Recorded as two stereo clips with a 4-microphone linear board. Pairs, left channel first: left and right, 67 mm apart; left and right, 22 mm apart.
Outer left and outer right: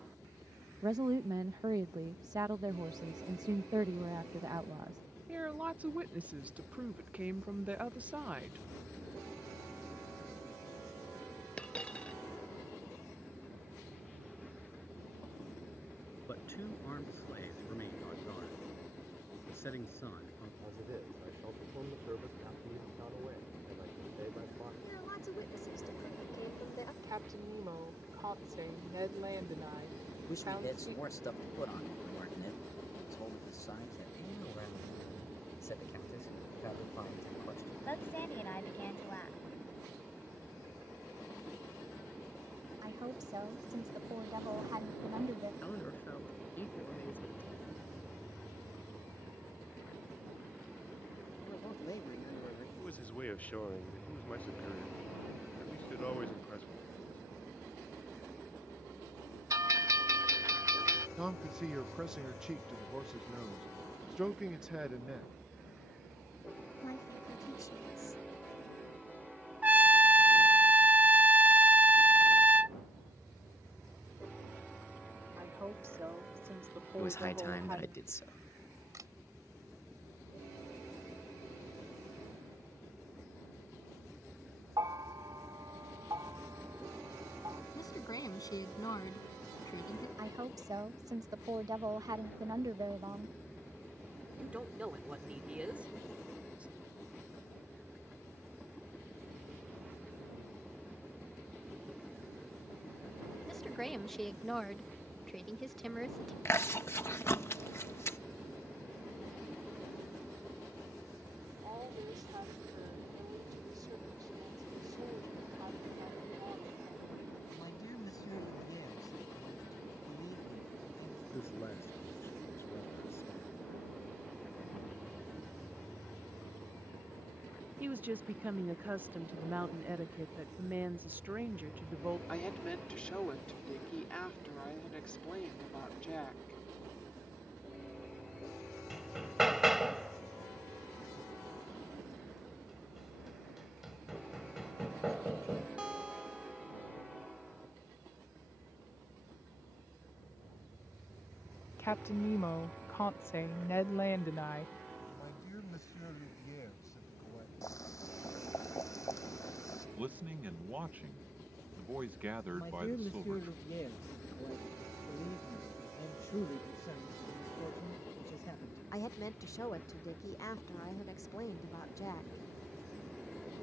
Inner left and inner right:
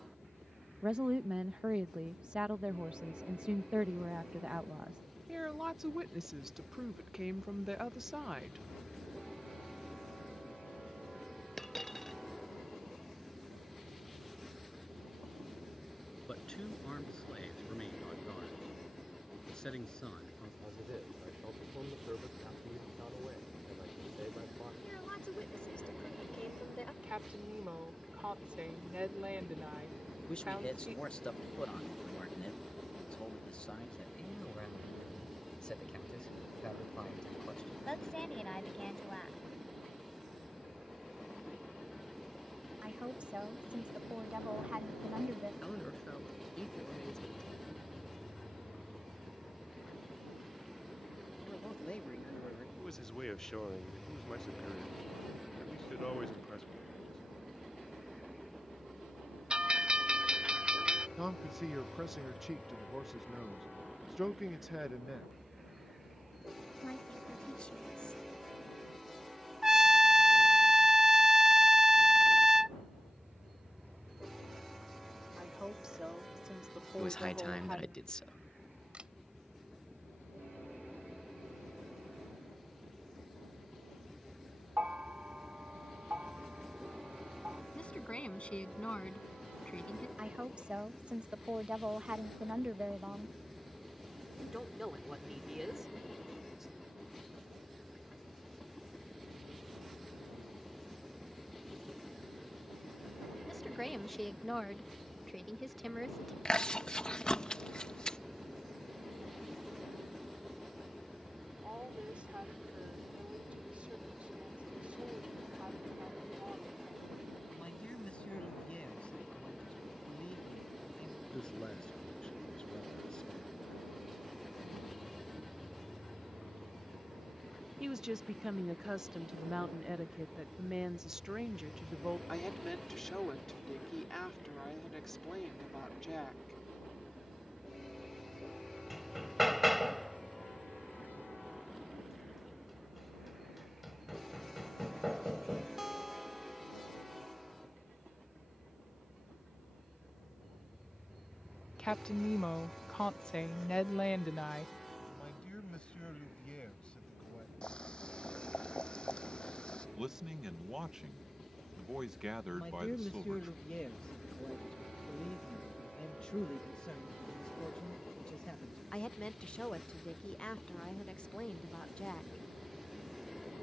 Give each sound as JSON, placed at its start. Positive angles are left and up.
{"t": 0.8, "sound": "a woman speaking", "side_deg": -70}
{"t": 5.3, "sound": "a woman speaking", "side_deg": -20}
{"t": 11.6, "sound": "a dropped coin", "side_deg": 20}
{"t": 16.3, "sound": "a man speaking", "side_deg": 40}
{"t": 20.6, "sound": "a man speaking", "side_deg": -45}
{"t": 24.8, "sound": "a woman speaking", "side_deg": 65}
{"t": 27.0, "sound": "a woman speaking", "side_deg": -75}
{"t": 30.3, "sound": "a man speaking", "side_deg": 55}
{"t": 34.2, "sound": "a man speaking", "side_deg": 45}
{"t": 37.9, "sound": "a woman speaking", "side_deg": 30}
{"t": 42.8, "sound": "a woman speaking", "side_deg": -90}
{"t": 45.6, "sound": "a woman speaking", "side_deg": 30}
{"t": 51.4, "sound": "a man speaking", "side_deg": 65}
{"t": 52.8, "sound": "a man speaking", "side_deg": 25}
{"t": 59.5, "sound": "a bell", "side_deg": -55}
{"t": 61.2, "sound": "a man speaking", "side_deg": -10}
{"t": 66.8, "sound": "a woman speaking", "side_deg": 65}
{"t": 69.6, "sound": "a trumpet", "side_deg": -25}
{"t": 75.4, "sound": "a woman speaking", "side_deg": -40}
{"t": 77.0, "sound": "a man speaking", "side_deg": 45}
{"t": 78.9, "sound": "a camera shutter", "side_deg": -60}
{"t": 84.8, "sound": "a bell", "side_deg": -70}
{"t": 87.8, "sound": "a woman speaking", "side_deg": 70}
{"t": 90.2, "sound": "a woman speaking", "side_deg": -70}
{"t": 94.4, "sound": "a man speaking", "side_deg": -20}
{"t": 103.5, "sound": "a woman speaking", "side_deg": 5}
{"t": 106.5, "sound": "chewing", "side_deg": 45}
{"t": 111.6, "sound": "a woman speaking", "side_deg": -90}
{"t": 117.5, "sound": "a man speaking", "side_deg": 65}
{"t": 121.3, "sound": "a man speaking", "side_deg": 40}
{"t": 127.8, "sound": "a woman speaking", "side_deg": -30}
{"t": 132.3, "sound": "a woman speaking", "side_deg": 15}
{"t": 138.9, "sound": "hammering", "side_deg": -5}
{"t": 145.8, "sound": "a guitar", "side_deg": -20}
{"t": 151.8, "sound": "a woman speaking", "side_deg": 40}
{"t": 155.1, "sound": "a man speaking", "side_deg": 55}
{"t": 157.6, "sound": "boiling", "side_deg": 55}
{"t": 160.0, "sound": "a man speaking", "side_deg": -25}
{"t": 162.5, "sound": "a man speaking", "side_deg": 50}
{"t": 168.9, "sound": "a woman speaking", "side_deg": 55}